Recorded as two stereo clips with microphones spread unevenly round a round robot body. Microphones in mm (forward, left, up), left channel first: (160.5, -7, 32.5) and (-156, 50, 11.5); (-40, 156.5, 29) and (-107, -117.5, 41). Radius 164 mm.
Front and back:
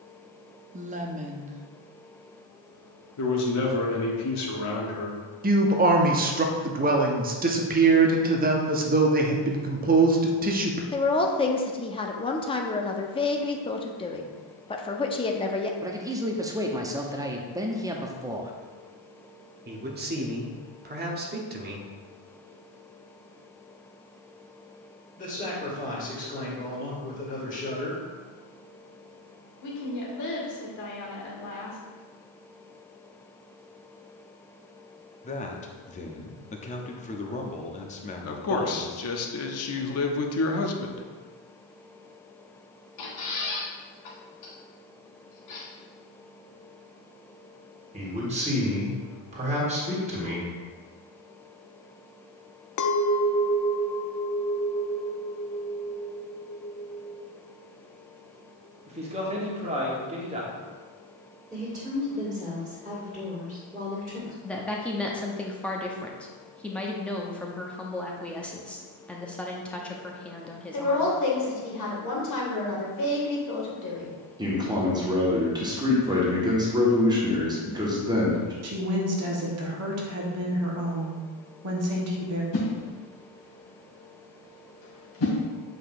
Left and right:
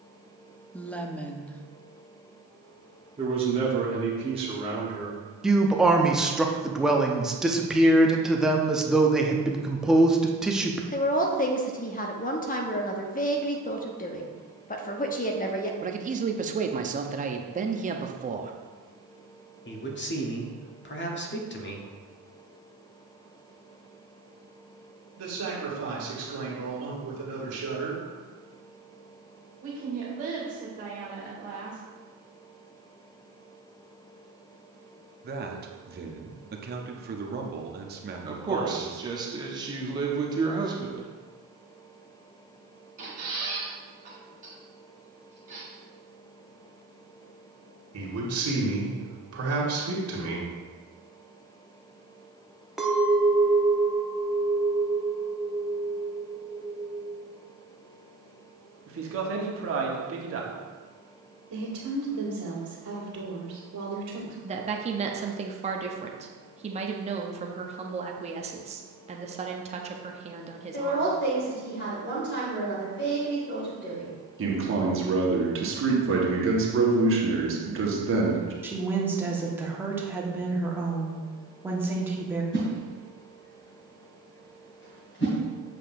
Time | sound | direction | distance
0.7 | a woman speaking | 150° left | 0.6 m
3.2 | a man speaking | 35° right | 1.1 m
5.4 | a man speaking | 165° left | 0.7 m
10.9 | a woman speaking | 55° left | 0.7 m
15.8 | a man speaking | 130° right | 0.6 m
19.6 | a man speaking | 115° left | 1.1 m
25.2 | a man speaking | 75° right | 1.9 m
29.6 | a woman speaking | 40° right | 2 m
35.2 | a man speaking | 70° right | 0.7 m
38.2 | a man speaking | 30° right | 0.8 m
43.0 | a squeak | 35° right | 1.8 m
47.9 | a man speaking | 125° right | 1.9 m
52.8 | a clink | 15° right | 0.5 m
58.9 | a man speaking | 125° right | 1.4 m
61.5 | a woman speaking | 100° right | 2 m
64.4 | a woman speaking | 100° right | 0.6 m
70.7 | a woman speaking | 20° left | 2.5 m
74.4 | a man speaking | 120° right | 1.5 m
78.6 | a woman speaking | 175° left | 1.4 m
82.5 | a whoosh | 20° left | 2 m